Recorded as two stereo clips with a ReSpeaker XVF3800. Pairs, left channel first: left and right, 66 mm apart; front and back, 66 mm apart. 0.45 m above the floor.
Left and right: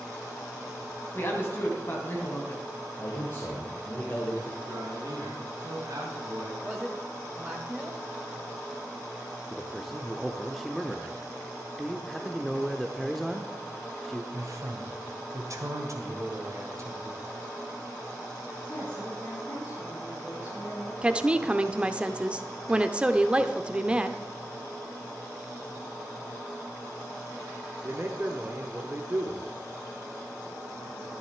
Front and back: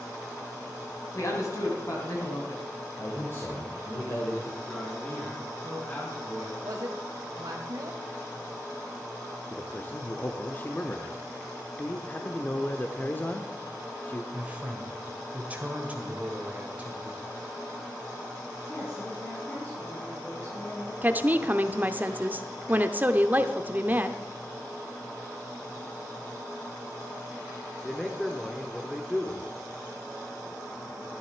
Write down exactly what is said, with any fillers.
We understood, but never wrote it. I hope so. Maybe they'll lead to Dragonina. No afterword. Was it blackmail? To the person who overall she murmured. Do you happen to know where the fairies are? She... My friend, return to Borderland T V. Catch me coming to my senses when it's so delightful to be mad. They make their money and what do they do?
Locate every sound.
1.1 s a woman speaking: 35° left, 3 m
3.0 s a man speaking: 40° left, 1.9 m
4.7 s a man speaking: 60° right, 5.5 m
6.6 s a man speaking: 170° right, 1.6 m
9.5 s a man speaking: 5° left, 0.9 m
14.3 s a man speaking: 115° right, 1.9 m
18.7 s a woman speaking: 45° left, 6 m
21.0 s a woman speaking: 145° right, 0.8 m
27.8 s a man speaking: 75° right, 1.0 m